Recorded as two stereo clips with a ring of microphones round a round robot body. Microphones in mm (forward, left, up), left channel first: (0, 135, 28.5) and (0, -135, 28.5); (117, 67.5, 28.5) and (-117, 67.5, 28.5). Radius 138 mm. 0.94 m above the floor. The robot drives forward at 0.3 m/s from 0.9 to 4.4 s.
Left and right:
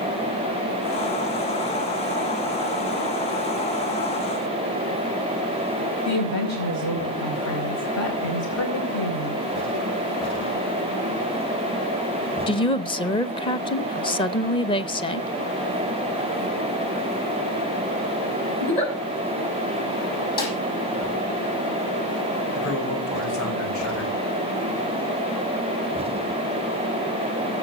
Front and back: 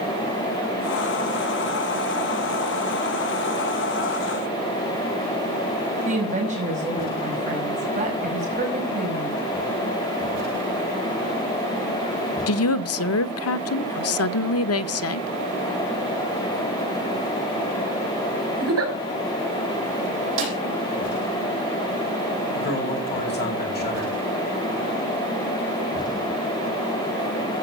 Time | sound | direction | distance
6.0 | a woman speaking | 130° left | 5 m
12.5 | a woman speaking | 20° left | 0.6 m
18.6 | a giggle | 160° left | 5.5 m
20.4 | a snare drum | 145° left | 6.5 m
22.6 | a man speaking | 45° left | 7 m